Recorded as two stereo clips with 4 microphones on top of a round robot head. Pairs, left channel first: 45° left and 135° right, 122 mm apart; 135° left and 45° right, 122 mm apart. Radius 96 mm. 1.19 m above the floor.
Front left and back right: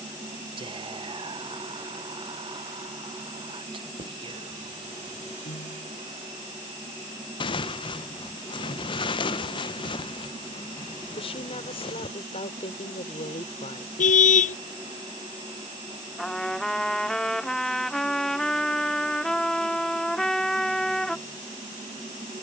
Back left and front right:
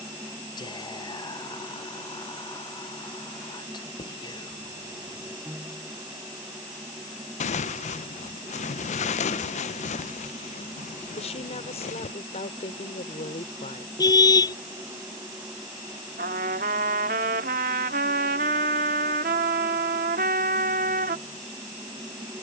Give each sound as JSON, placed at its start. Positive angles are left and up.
{"t": 0.6, "sound": "whispering", "azimuth_deg": -175}
{"t": 5.5, "sound": "a piano", "azimuth_deg": 30}
{"t": 7.4, "sound": "tearing paper", "azimuth_deg": 100}
{"t": 11.2, "sound": "a woman speaking", "azimuth_deg": 95}
{"t": 14.0, "sound": "a car horn", "azimuth_deg": 70}
{"t": 16.2, "sound": "a trumpet", "azimuth_deg": -40}